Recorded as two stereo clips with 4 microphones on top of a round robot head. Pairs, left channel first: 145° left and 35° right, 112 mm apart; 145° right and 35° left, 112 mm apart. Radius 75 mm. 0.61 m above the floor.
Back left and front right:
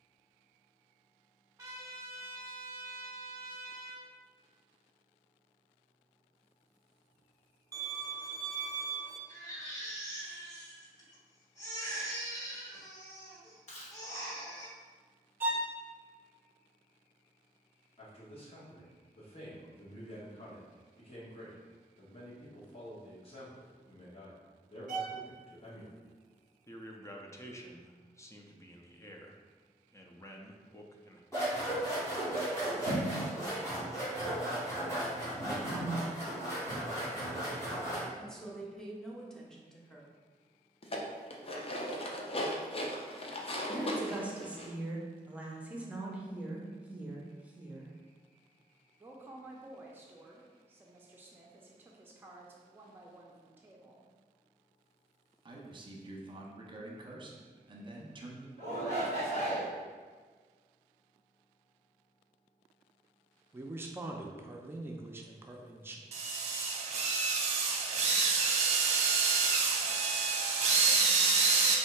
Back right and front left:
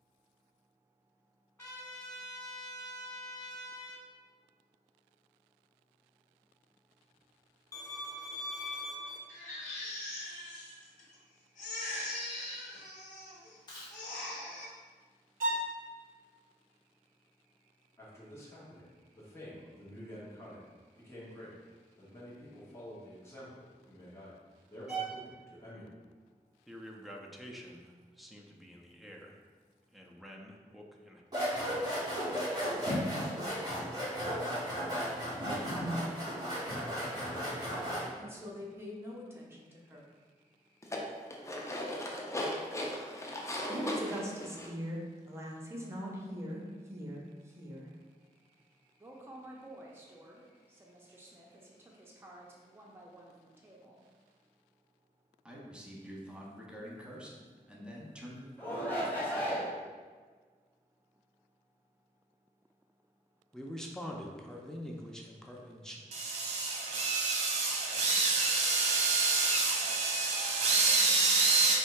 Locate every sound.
1.6 s a trumpet: 85° right, 1.4 m
7.7 s a violin: 90° right, 0.6 m
9.3 s a baby crying: 155° right, 1.2 m
13.7 s chewing: 165° left, 1.4 m
15.4 s a violin: 40° left, 0.7 m
18.0 s a man speaking: 155° left, 1.3 m
24.9 s a violin: 50° right, 0.6 m
26.7 s a man speaking: 125° left, 0.6 m
31.3 s scissors: 85° left, 1.7 m
38.2 s a woman speaking: 70° left, 0.8 m
40.8 s dishes clattering: 155° left, 0.6 m
43.7 s a woman speaking: 25° left, 0.9 m
49.0 s a woman speaking: 5° left, 0.6 m
55.5 s a man speaking: 45° right, 0.9 m
58.6 s a shout: 140° left, 1.9 m
63.5 s a man speaking: 70° right, 0.5 m
66.1 s a drill: straight ahead, 0.6 m